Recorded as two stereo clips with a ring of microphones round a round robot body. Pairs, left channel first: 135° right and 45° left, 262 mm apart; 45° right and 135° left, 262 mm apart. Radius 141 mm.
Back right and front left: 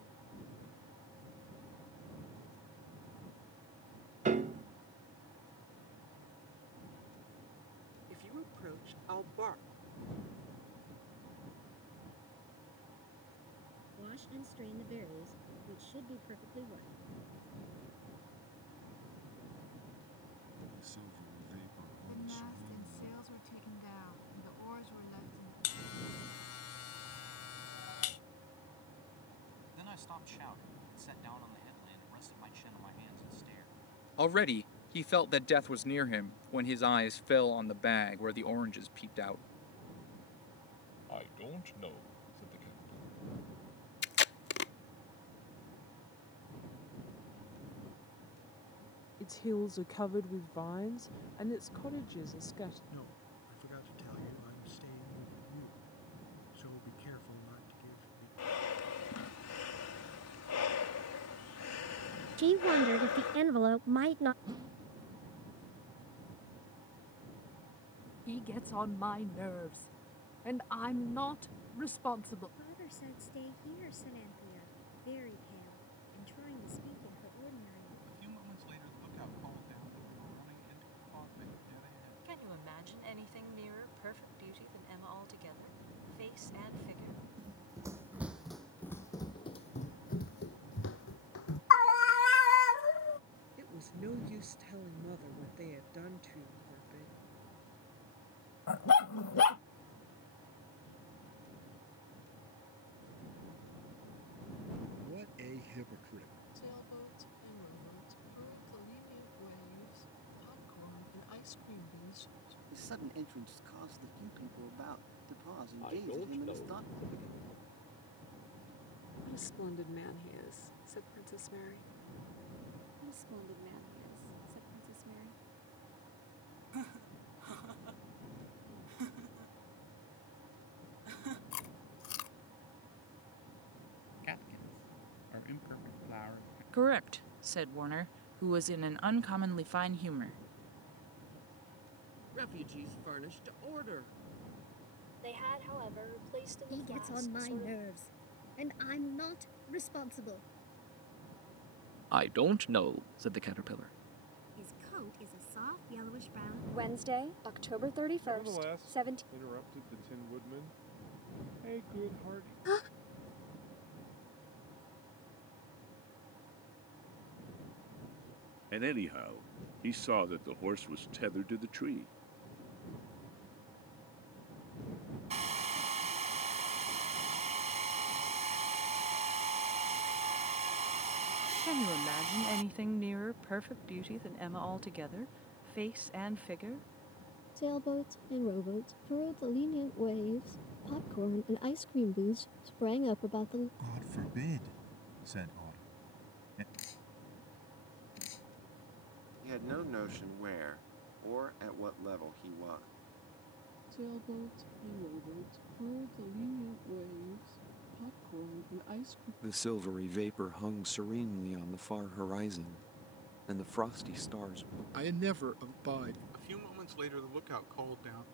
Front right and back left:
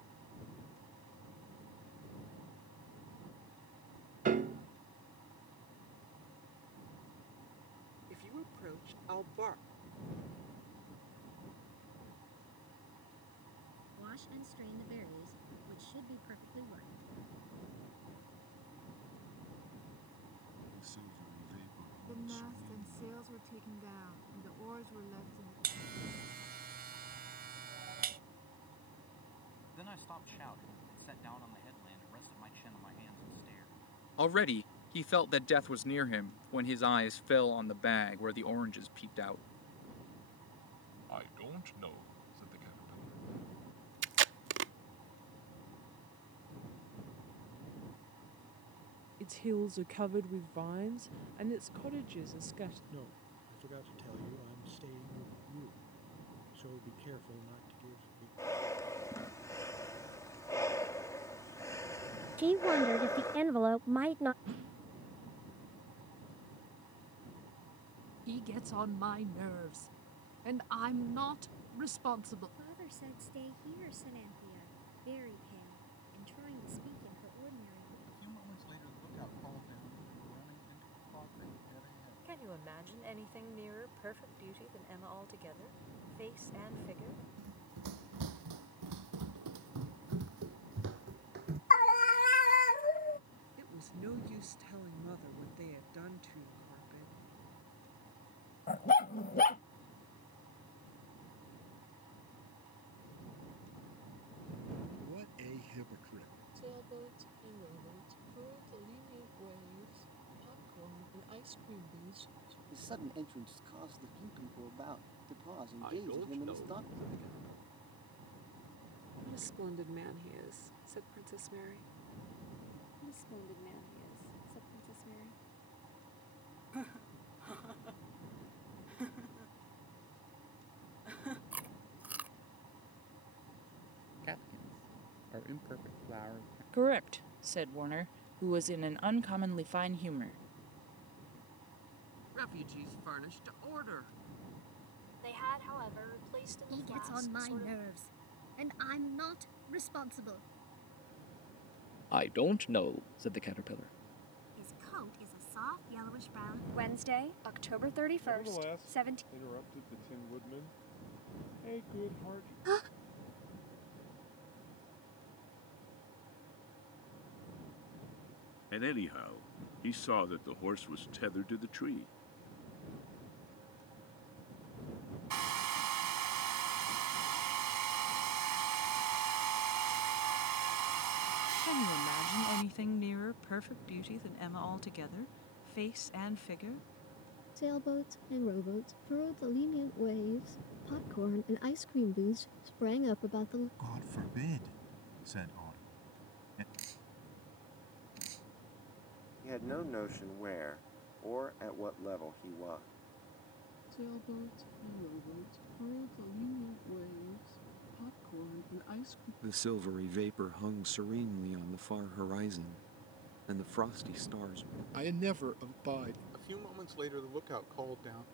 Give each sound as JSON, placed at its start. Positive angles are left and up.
{"t": 4.2, "sound": "a piano", "azimuth_deg": 90}
{"t": 8.1, "sound": "a woman speaking", "azimuth_deg": 85}
{"t": 14.0, "sound": "a woman speaking", "azimuth_deg": 110}
{"t": 20.7, "sound": "a man speaking", "azimuth_deg": 90}
{"t": 22.1, "sound": "a woman speaking", "azimuth_deg": -145}
{"t": 25.6, "sound": "a buzzer", "azimuth_deg": -165}
{"t": 29.7, "sound": "a man speaking", "azimuth_deg": 40}
{"t": 34.2, "sound": "a man speaking", "azimuth_deg": -85}
{"t": 41.1, "sound": "a man speaking", "azimuth_deg": 160}
{"t": 44.0, "sound": "tape being pulled", "azimuth_deg": 180}
{"t": 49.2, "sound": "a woman speaking", "azimuth_deg": 160}
{"t": 52.9, "sound": "a man speaking", "azimuth_deg": -160}
{"t": 58.4, "sound": "breathing", "azimuth_deg": -125}
{"t": 62.4, "sound": "a woman speaking", "azimuth_deg": 55}
{"t": 64.4, "sound": "a whoosh", "azimuth_deg": 115}
{"t": 68.3, "sound": "a woman speaking", "azimuth_deg": 145}
{"t": 72.6, "sound": "a woman speaking", "azimuth_deg": 175}
{"t": 78.1, "sound": "a man speaking", "azimuth_deg": 30}
{"t": 82.2, "sound": "a woman speaking", "azimuth_deg": 55}
{"t": 87.4, "sound": "running footsteps", "azimuth_deg": 120}
{"t": 91.7, "sound": "a scream", "azimuth_deg": -100}
{"t": 93.6, "sound": "a woman speaking", "azimuth_deg": 100}
{"t": 98.7, "sound": "a dog barking", "azimuth_deg": -105}
{"t": 105.0, "sound": "a man speaking", "azimuth_deg": 100}
{"t": 106.5, "sound": "a woman speaking", "azimuth_deg": -155}
{"t": 112.7, "sound": "a man speaking", "azimuth_deg": 65}
{"t": 115.8, "sound": "a man speaking", "azimuth_deg": 160}
{"t": 119.2, "sound": "a woman speaking", "azimuth_deg": 180}
{"t": 123.0, "sound": "a woman speaking", "azimuth_deg": 15}
{"t": 126.7, "sound": "laughter", "azimuth_deg": 50}
{"t": 131.5, "sound": "chewing", "azimuth_deg": -140}
{"t": 134.2, "sound": "a man speaking", "azimuth_deg": -150}
{"t": 136.7, "sound": "a woman speaking", "azimuth_deg": 75}
{"t": 142.3, "sound": "a woman speaking", "azimuth_deg": 110}
{"t": 145.2, "sound": "a woman speaking", "azimuth_deg": 110}
{"t": 146.7, "sound": "a woman speaking", "azimuth_deg": 160}
{"t": 152.1, "sound": "a man speaking", "azimuth_deg": 15}
{"t": 154.6, "sound": "a woman speaking", "azimuth_deg": 105}
{"t": 156.7, "sound": "a woman speaking", "azimuth_deg": 120}
{"t": 158.2, "sound": "a man speaking", "azimuth_deg": 5}
{"t": 162.7, "sound": "a gasp", "azimuth_deg": 175}
{"t": 168.7, "sound": "a man speaking", "azimuth_deg": -10}
{"t": 175.3, "sound": "a hair dryer", "azimuth_deg": 110}
{"t": 181.6, "sound": "a woman speaking", "azimuth_deg": -40}
{"t": 187.6, "sound": "a woman speaking", "azimuth_deg": -70}
{"t": 193.8, "sound": "a man speaking", "azimuth_deg": 95}
{"t": 196.7, "sound": "dripping", "azimuth_deg": 180}
{"t": 199.4, "sound": "a man speaking", "azimuth_deg": 35}
{"t": 203.9, "sound": "a woman speaking", "azimuth_deg": -10}
{"t": 209.4, "sound": "a man speaking", "azimuth_deg": 135}
{"t": 214.9, "sound": "a man speaking", "azimuth_deg": 80}
{"t": 216.3, "sound": "a man speaking", "azimuth_deg": 60}